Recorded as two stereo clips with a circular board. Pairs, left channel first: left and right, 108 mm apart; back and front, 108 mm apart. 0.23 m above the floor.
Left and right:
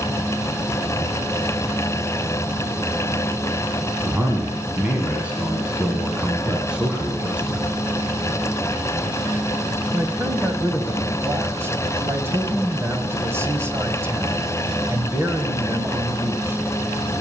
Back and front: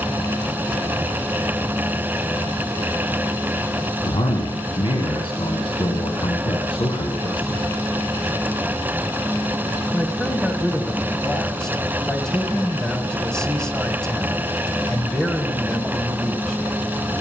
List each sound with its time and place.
4.0 s a man speaking: 165° right, 1.9 m
9.9 s a man speaking: 105° right, 1.4 m